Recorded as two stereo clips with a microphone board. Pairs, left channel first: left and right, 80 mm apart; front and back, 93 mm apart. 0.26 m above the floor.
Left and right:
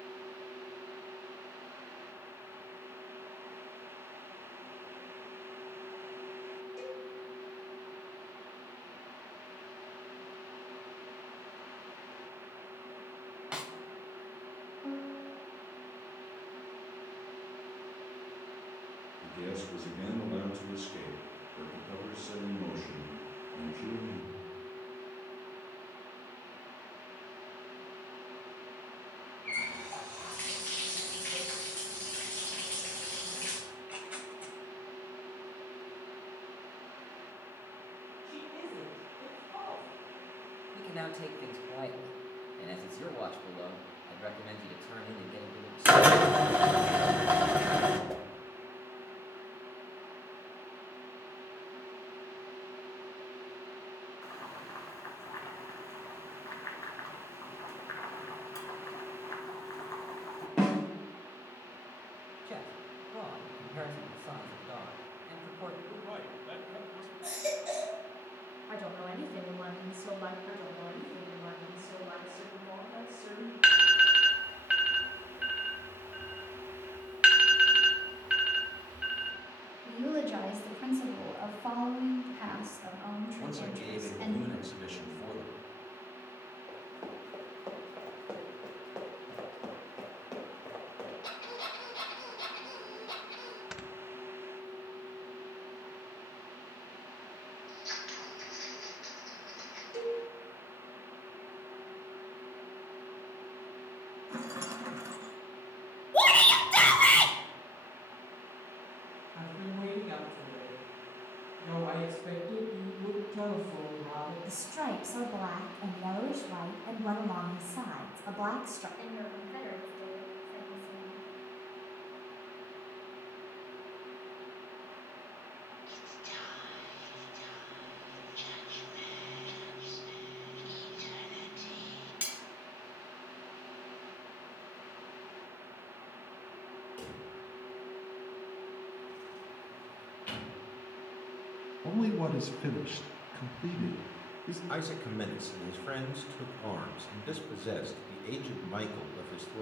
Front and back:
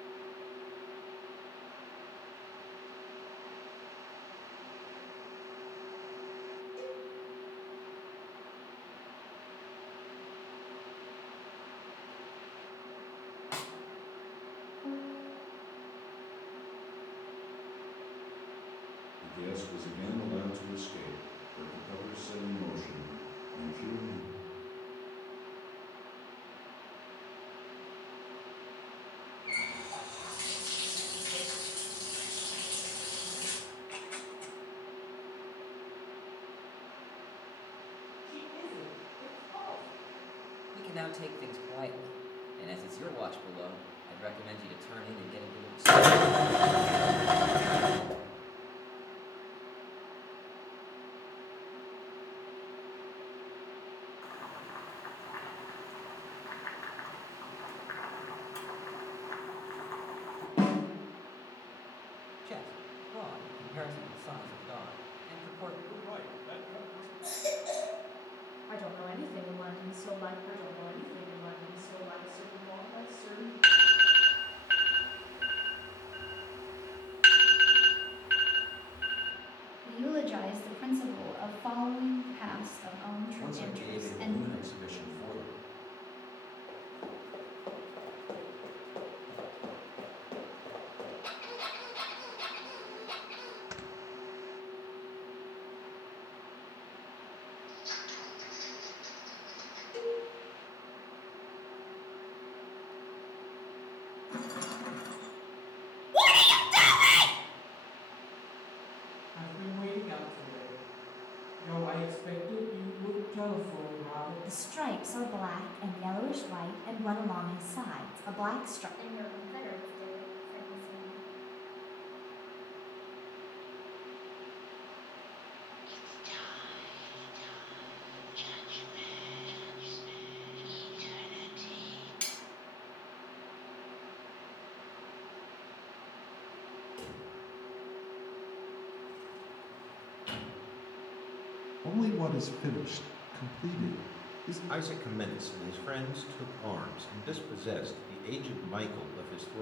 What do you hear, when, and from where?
6.8 s a cowbell: straight ahead, 4.5 m
13.5 s a snare drum: 25° right, 1.1 m
14.8 s a piano: straight ahead, 1.0 m
19.2 s a man speaking: 10° left, 3.5 m
24.1 s breathing: 15° left, 3 m
29.4 s a running tap: 20° left, 3.5 m
33.7 s tearing paper: 50° right, 1.6 m
38.2 s a woman speaking: 5° left, 4 m
40.7 s a man speaking: 80° left, 1.3 m
45.9 s a drill: 140° right, 1.4 m
48.1 s a whoosh: 5° left, 0.9 m
54.2 s boiling: 50° left, 1.7 m
60.6 s a snare drum: 5° left, 4 m
62.5 s a man speaking: 100° right, 1.3 m
65.8 s a man speaking: 10° right, 1.9 m
67.2 s a baby crying: 10° right, 4.5 m
68.7 s a woman speaking: 30° right, 2.5 m
70.5 s a woman speaking: 15° right, 4.5 m
73.6 s an alarm: 150° right, 1.5 m
79.8 s a woman speaking: 115° right, 1.8 m
83.4 s a man speaking: straight ahead, 1.8 m
86.7 s running footsteps: 55° right, 2.5 m; by 91.1 s 10° left, 4.5 m
91.2 s a squeak: 65° left, 2 m
93.7 s snoring: 170° right, 0.5 m
97.7 s scissors: 5° right, 4 m
99.9 s a cowbell: 60° right, 1.8 m
104.3 s a rattle: 40° right, 0.7 m
106.1 s a shout: 120° left, 1.0 m
109.3 s a woman speaking: 40° right, 2.5 m
114.5 s a woman speaking: 100° right, 1.3 m
119.0 s a woman speaking: 40° left, 4 m
125.9 s whispering: 115° left, 1.5 m
132.2 s cutlery clinking: 60° right, 0.8 m
137.0 s a drawer: 25° left, 4 m
141.8 s a man speaking: 30° left, 1.2 m
144.7 s a man speaking: 120° left, 1.0 m